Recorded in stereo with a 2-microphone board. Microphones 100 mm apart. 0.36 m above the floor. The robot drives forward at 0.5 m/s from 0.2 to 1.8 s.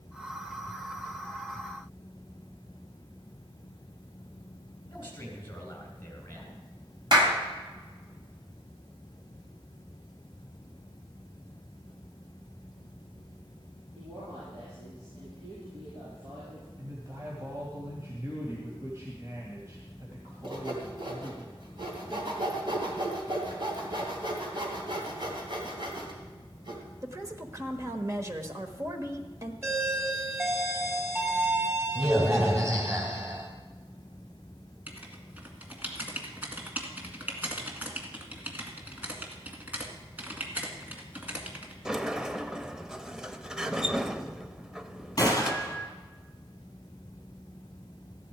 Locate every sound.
4.9 s a man speaking: 25° left (ahead or behind), 4 m
7.1 s a clap: 55° right (ahead or behind), 2.5 m
13.9 s a woman speaking: 75° right (ahead or behind), 6.5 m
16.8 s a man speaking: 30° right (ahead or behind), 2.5 m
20.4 s sawing: 50° right (ahead or behind), 3 m
27.0 s a woman speaking: 30° right (ahead or behind), 1.2 m
29.6 s a doorbell: 25° right (ahead or behind), 3 m
34.9 s writing: 15° right (ahead or behind), 2.0 m
41.9 s a sliding door: 5° right (ahead or behind), 0.6 m
45.2 s a gunshot: 35° left (ahead or behind), 3.5 m